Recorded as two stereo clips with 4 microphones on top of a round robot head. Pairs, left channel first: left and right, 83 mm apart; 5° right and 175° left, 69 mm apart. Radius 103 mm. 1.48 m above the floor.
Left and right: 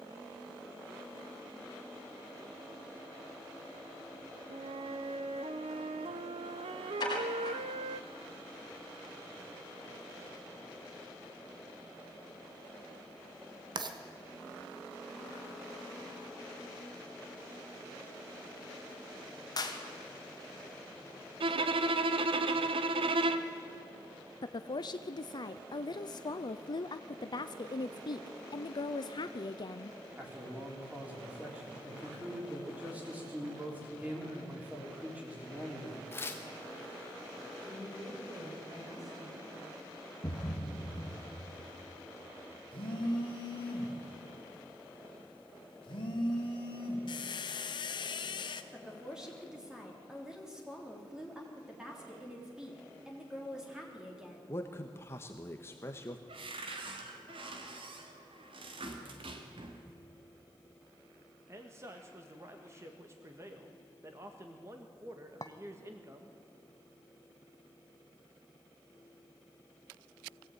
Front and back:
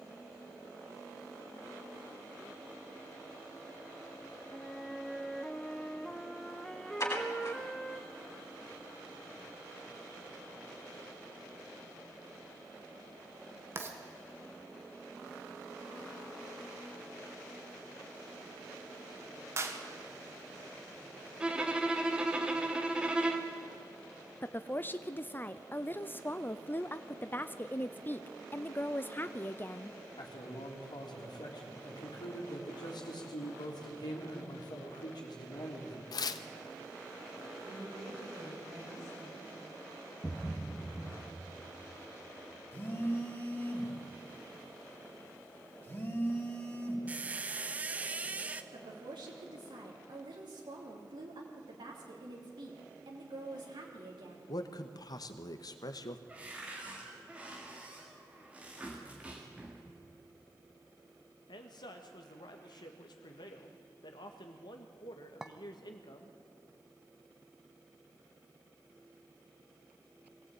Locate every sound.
4.5 s a flute: 85° right, 0.6 m
7.0 s dishes clattering: 45° left, 3 m
13.8 s writing: 125° right, 1.4 m
19.6 s a clap: 130° left, 1.9 m
21.4 s a violin: 105° right, 1.0 m
24.4 s a woman speaking: 60° left, 0.7 m
30.2 s a man speaking: 20° right, 3.5 m
36.1 s tearing paper: 20° left, 0.6 m
37.6 s a woman speaking: 135° right, 6.5 m
40.2 s a thud: 80° left, 0.8 m
42.7 s a phone buzzing: 55° left, 3 m
47.1 s a squeak: 110° left, 0.5 m
48.7 s a woman speaking: 175° right, 3 m
54.5 s a man speaking: 25° left, 1.1 m
56.3 s a cupboard door: 105° right, 1.9 m
61.5 s a man speaking: 30° right, 1.7 m
65.4 s a clink: 95° left, 0.5 m